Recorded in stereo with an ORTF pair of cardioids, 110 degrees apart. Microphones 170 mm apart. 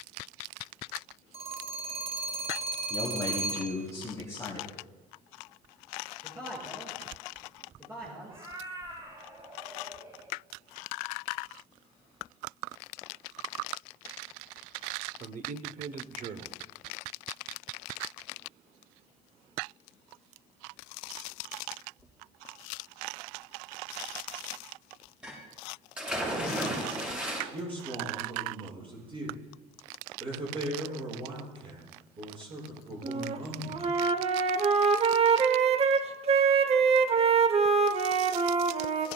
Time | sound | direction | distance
1.3 | a phone ringing | 40° right | 2.5 m
2.9 | a man speaking | 20° left | 3 m
6.2 | a man speaking | 15° right | 6 m
8.3 | a cat meowing | 25° right | 3.5 m
15.2 | a man speaking | 50° right | 1.0 m
22.0 | knocking | 5° right | 6.5 m
26.0 | a splash | 5° right | 7 m
27.5 | a man speaking | 30° right | 7 m
33.0 | a flute | 35° right | 0.9 m